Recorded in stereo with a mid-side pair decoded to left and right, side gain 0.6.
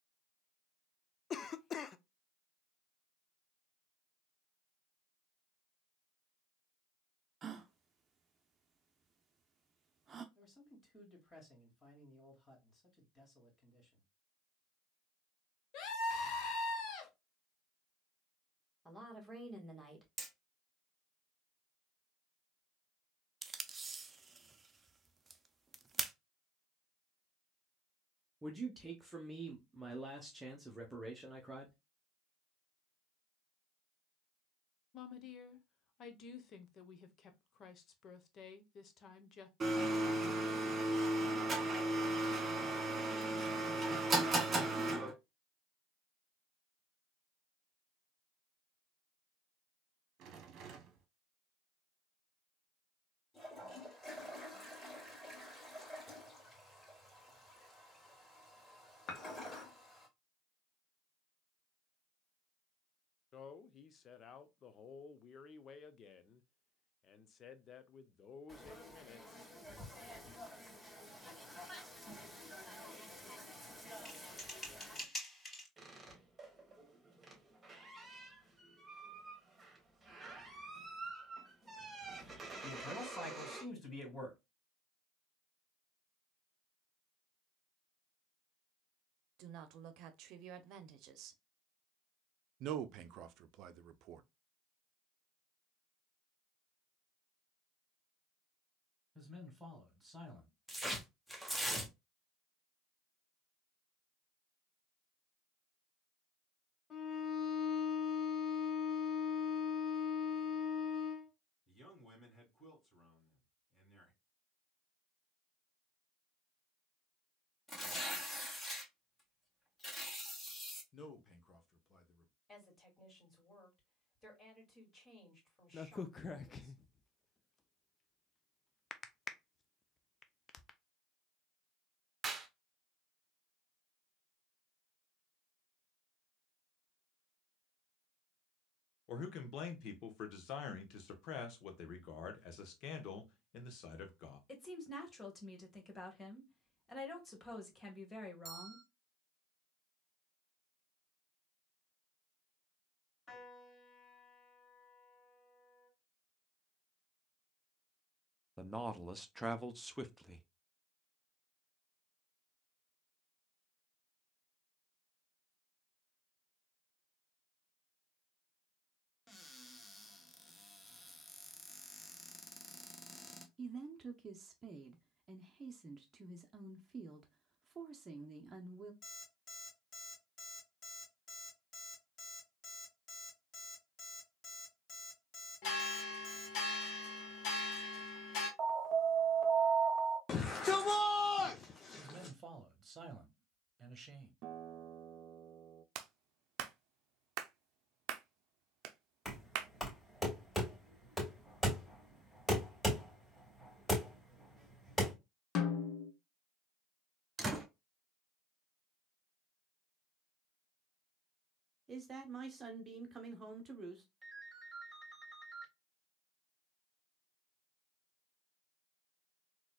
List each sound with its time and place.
1.3 s a cough: 40° left, 0.5 m
7.4 s a gasp: 35° right, 0.7 m
10.3 s a man speaking: 30° left, 2.5 m
15.7 s a scream: 70° left, 1.3 m
18.9 s a woman speaking: 5° right, 1.9 m
20.2 s hammering: 5° right, 1.4 m
23.4 s tape being pulled: 20° right, 0.6 m
28.4 s a man speaking: 10° right, 0.9 m
34.9 s a woman speaking: 50° left, 0.9 m
39.6 s a blender: 30° right, 1.8 m
50.2 s a rattle: 60° right, 1.0 m
53.3 s a toilet flushing: 25° left, 3 m
59.1 s dishes clattering: 50° left, 1.7 m
63.3 s a man speaking: 45° left, 0.7 m
68.5 s frying: 10° left, 2.5 m
74.0 s typing on a keyboard: 25° left, 3 m
75.8 s a squeak: 20° right, 1.8 m
82.6 s a man speaking: 25° left, 3 m
89.4 s a woman speaking: 65° right, 0.7 m
92.6 s a man speaking: 65° right, 0.5 m
99.2 s a man speaking: 5° right, 2.5 m
100.7 s tearing paper: straight ahead, 1.2 m
106.9 s a violin: 35° left, 1.4 m
111.7 s a man speaking: 20° left, 3 m
117.7 s tearing paper: 15° left, 2.5 m
120.9 s a man speaking: 30° left, 1.0 m
122.5 s a woman speaking: 25° left, 3 m
125.7 s a crack: 30° left, 0.6 m
132.2 s a clap: 30° right, 1.0 m
139.1 s a man speaking: 65° left, 1.1 m
144.5 s a woman speaking: 25° left, 1.7 m
148.4 s a bell: 35° right, 1.3 m
153.3 s a piano: 30° left, 3 m
158.6 s a man speaking: 5° right, 0.6 m
169.3 s a cupboard door: 15° left, 0.9 m
173.6 s a woman speaking: 25° right, 0.8 m
179.0 s an alarm clock: 35° left, 1.9 m
185.6 s a bell: 65° left, 1.8 m
188.6 s an alarm: 45° right, 1.0 m
190.3 s a shout: 40° left, 0.6 m
192.0 s a man speaking: 30° right, 1.4 m
194.4 s a guitar: 60° right, 0.6 m
195.9 s a clap: 70° right, 0.5 m
199.2 s knocking: 10° left, 2.5 m
205.6 s a snare drum: 50° left, 1.0 m
207.4 s a door slam: 25° right, 2.5 m
211.9 s a man speaking: 30° right, 0.9 m
214.2 s a ringtone: 10° right, 1.9 m